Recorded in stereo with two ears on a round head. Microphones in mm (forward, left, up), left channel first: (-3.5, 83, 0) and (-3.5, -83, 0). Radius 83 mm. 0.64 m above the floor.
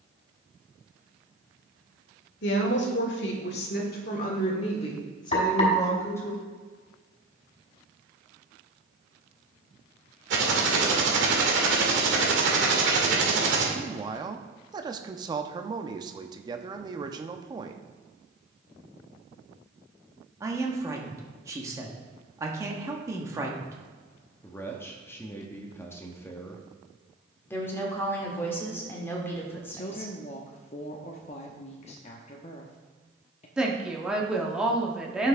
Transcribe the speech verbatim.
The animal's four feet were snipped from under it neatly, sending the bronco to a Meanwhile, let us consult harmoniously together on the original point. I am frightened, she said. I can't help being frightened. Wretch she may be, passing fair. There was no calling of voices and no beat of footsteps. Children walk four or five weeks after birth. Thank you, I will, all of it, and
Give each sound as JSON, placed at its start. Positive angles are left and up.
{"t": 2.4, "sound": "a woman speaking", "side_deg": 65, "distance_m": 1.7}
{"t": 5.3, "sound": "frying", "side_deg": 35, "distance_m": 3.5}
{"t": 10.3, "sound": "typing on a keyboard", "side_deg": -70, "distance_m": 2.0}
{"t": 13.8, "sound": "a man speaking", "side_deg": -20, "distance_m": 0.5}
{"t": 20.4, "sound": "a man speaking", "side_deg": -15, "distance_m": 1.1}
{"t": 24.4, "sound": "a man speaking", "side_deg": 15, "distance_m": 1.0}
{"t": 27.5, "sound": "a woman speaking", "side_deg": 15, "distance_m": 1.6}
{"t": 29.8, "sound": "a woman speaking", "side_deg": 35, "distance_m": 0.7}
{"t": 33.6, "sound": "a woman speaking", "side_deg": -5, "distance_m": 1.1}